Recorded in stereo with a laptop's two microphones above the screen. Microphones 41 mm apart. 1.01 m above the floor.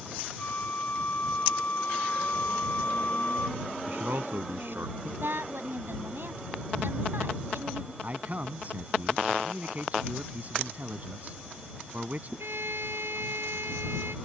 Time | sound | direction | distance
0.4 | a flute | 55° left (ahead or behind) | ?
3.9 | a man speaking | 55° right (ahead or behind) | ?
5.2 | a woman speaking | 65° right (ahead or behind) | ?
8.0 | a man speaking | 40° right (ahead or behind) | ?
12.4 | a violin | 90° right | ?